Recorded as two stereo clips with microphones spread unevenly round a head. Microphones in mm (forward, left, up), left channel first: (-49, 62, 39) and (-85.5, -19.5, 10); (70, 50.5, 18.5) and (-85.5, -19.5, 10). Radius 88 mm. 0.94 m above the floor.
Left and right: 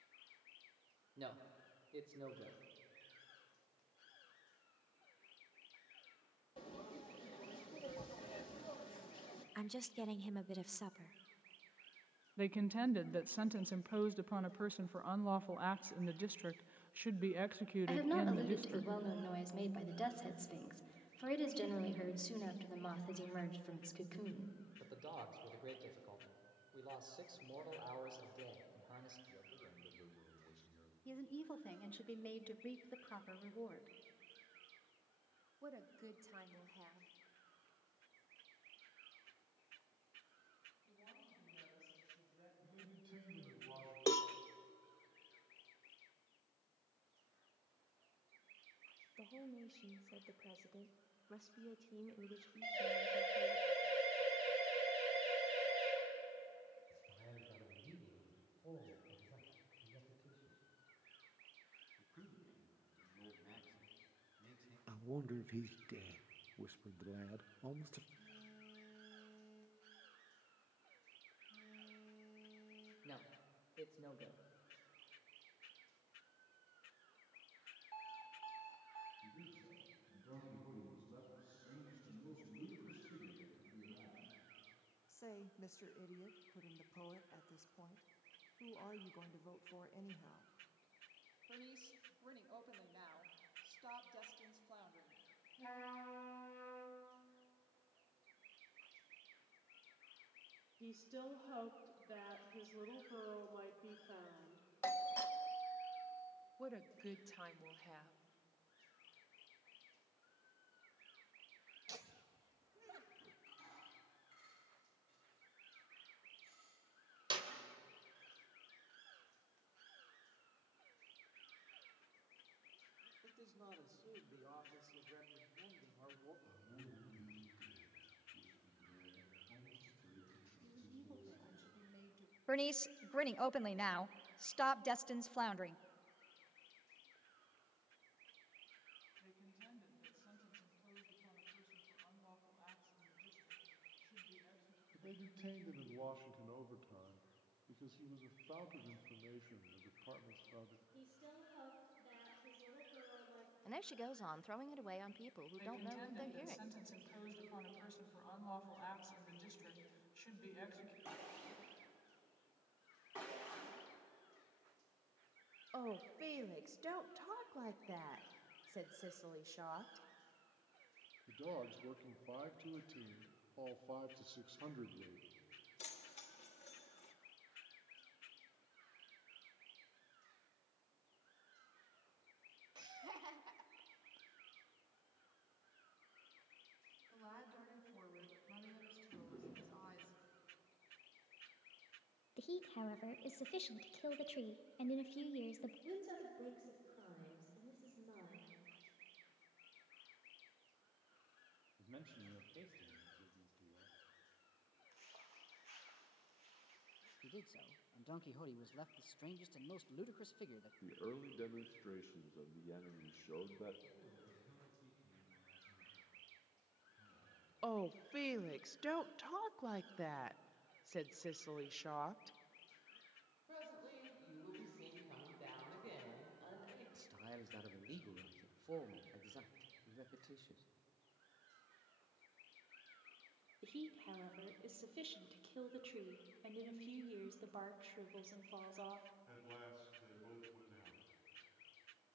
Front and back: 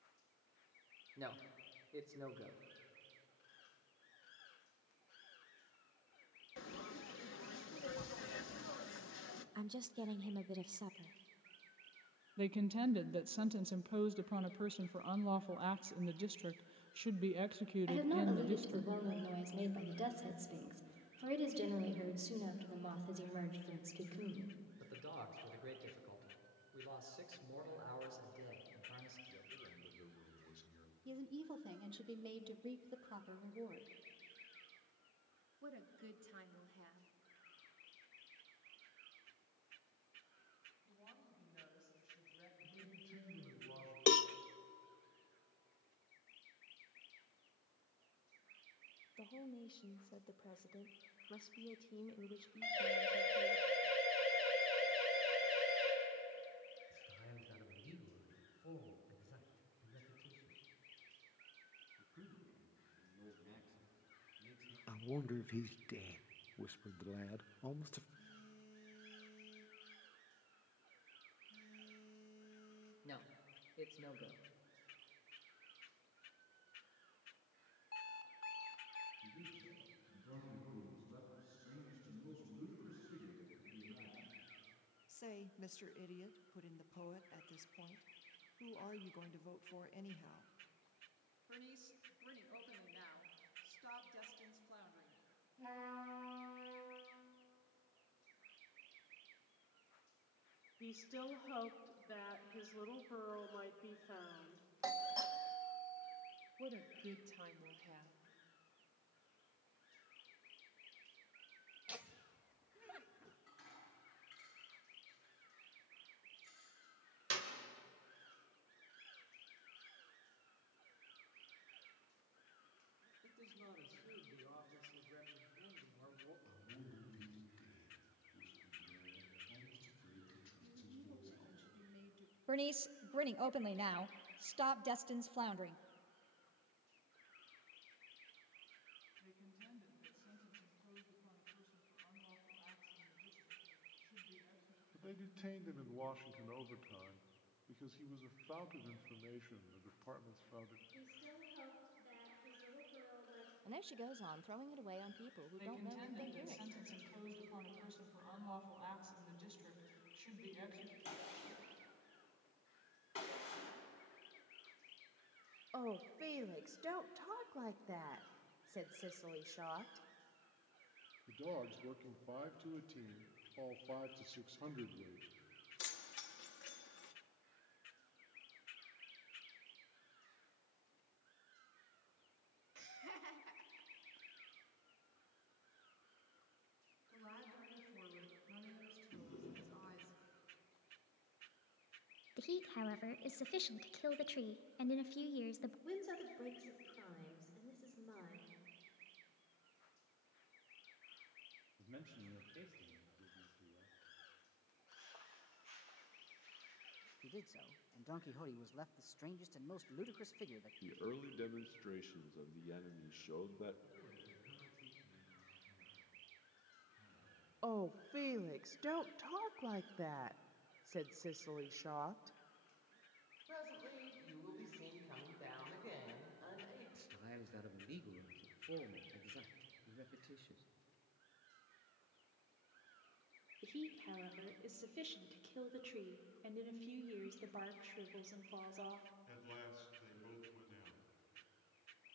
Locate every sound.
1.2 s a man speaking: 80° right, 1.9 m
6.6 s frying: 5° left, 1.1 m
9.6 s a woman speaking: 170° right, 0.7 m
12.4 s a woman speaking: 130° right, 0.5 m
17.9 s a woman speaking: 155° left, 3 m
24.8 s a man speaking: 145° right, 2.5 m
29.3 s a man speaking: 25° right, 2.5 m
31.1 s a woman speaking: 145° left, 1.7 m
35.6 s a woman speaking: 165° right, 1.7 m
40.9 s a woman speaking: 70° right, 7.5 m
42.6 s a man speaking: 145° right, 9 m
44.1 s a cowbell: 45° left, 0.7 m
49.2 s a woman speaking: 35° right, 1.1 m
52.6 s a siren: 55° right, 7.5 m; by 55.9 s 70° right, 7 m
56.9 s a man speaking: 5° right, 3 m
62.0 s a man speaking: 170° left, 7 m
64.9 s a man speaking: 55° right, 0.5 m
68.2 s a phone buzzing: 15° right, 4 m
73.0 s a man speaking: 25° right, 1.5 m
77.9 s an alarm clock: 5° left, 2.5 m
79.2 s a man speaking: 140° right, 9.5 m
85.1 s a woman speaking: 5° right, 0.9 m
91.5 s a woman speaking: 140° right, 2.5 m
95.6 s a trumpet: 135° left, 5 m
100.8 s a woman speaking: 50° right, 2.0 m
104.8 s a doorbell: 135° left, 1.9 m
106.6 s a woman speaking: 160° left, 1.4 m
111.9 s laughter: 75° right, 1.3 m
113.5 s dishes clattering: 65° right, 10 m
117.3 s a clap: 145° right, 3 m
123.2 s a man speaking: 160° right, 3 m
126.5 s a man speaking: 35° right, 5.5 m
130.6 s a woman speaking: 160° right, 2 m
132.5 s a woman speaking: 165° left, 0.7 m
139.2 s a woman speaking: 170° left, 8 m
144.9 s a man speaking: 70° right, 1.3 m
150.9 s a woman speaking: 110° right, 3.5 m
153.7 s a woman speaking: 165° left, 0.5 m
155.6 s a woman speaking: 145° left, 6 m
161.1 s a gunshot: 35° right, 7 m
165.7 s a woman speaking: 90° right, 1.1 m
171.3 s a man speaking: 95° right, 1.3 m
175.8 s keys jangling: 40° left, 1.2 m
182.8 s laughter: 140° right, 1.8 m
187.1 s a woman speaking: 175° left, 6.5 m
189.1 s a drawer: 30° right, 5.5 m
192.4 s a woman speaking: 40° left, 0.9 m
195.8 s a woman speaking: 60° right, 2.5 m
201.8 s a man speaking: 110° right, 1.6 m
204.9 s footsteps: 85° right, 3 m; by 207.1 s 115° right, 4.5 m
207.2 s a man speaking: 95° left, 0.6 m
210.8 s a man speaking: 10° right, 1.1 m
213.8 s a man speaking: 80° right, 7.5 m
217.6 s a woman speaking: 135° right, 0.5 m
223.5 s a woman speaking: 80° right, 4.5 m
226.9 s a man speaking: 135° right, 1.7 m
233.6 s a woman speaking: 100° right, 1.8 m
239.3 s a man speaking: 25° right, 5 m